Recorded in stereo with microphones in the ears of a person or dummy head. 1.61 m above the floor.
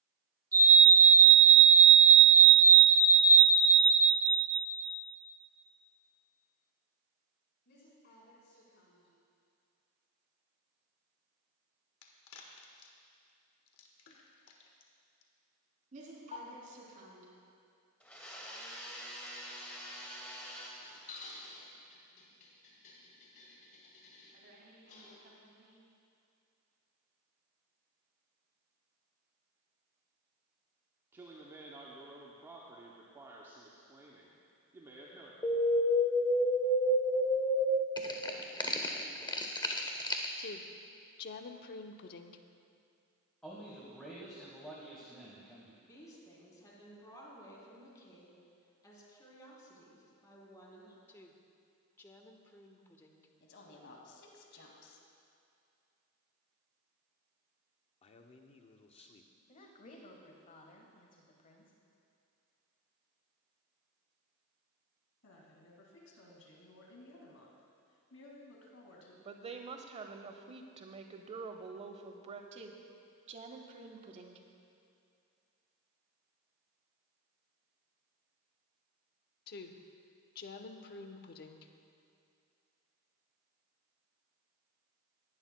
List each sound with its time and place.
0.5 s a fire alarm: 15° right (ahead or behind), 0.9 m
7.7 s a woman speaking: 60° left (ahead or behind), 4 m
12.0 s a crack: 70° left (ahead or behind), 1.2 m
15.9 s a woman speaking: 40° right (ahead or behind), 2.5 m
18.0 s a blender: 10° left (ahead or behind), 1.3 m
20.8 s dishes clattering: 50° left (ahead or behind), 3.5 m
24.3 s a woman speaking: 50° right (ahead or behind), 2 m
31.1 s a man speaking: 15° right (ahead or behind), 0.6 m
35.4 s an alarm: 20° left (ahead or behind), 1.3 m
38.0 s crushing: 25° left (ahead or behind), 0.6 m
40.4 s a woman speaking: 55° left (ahead or behind), 0.7 m
43.4 s a man speaking: 5° left (ahead or behind), 1.3 m
45.8 s a woman speaking: 20° left (ahead or behind), 3 m
51.1 s a woman speaking: 15° left (ahead or behind), 1.0 m
53.4 s a woman speaking: 70° left (ahead or behind), 2 m
58.0 s a man speaking: 30° left (ahead or behind), 0.6 m
59.5 s a woman speaking: 40° left (ahead or behind), 1.4 m
65.2 s a woman speaking: 85° left, 2.0 m
69.2 s a woman speaking: 30° right (ahead or behind), 0.8 m
72.5 s a woman speaking: 35° right (ahead or behind), 0.9 m
79.5 s a woman speaking: 55° left (ahead or behind), 0.9 m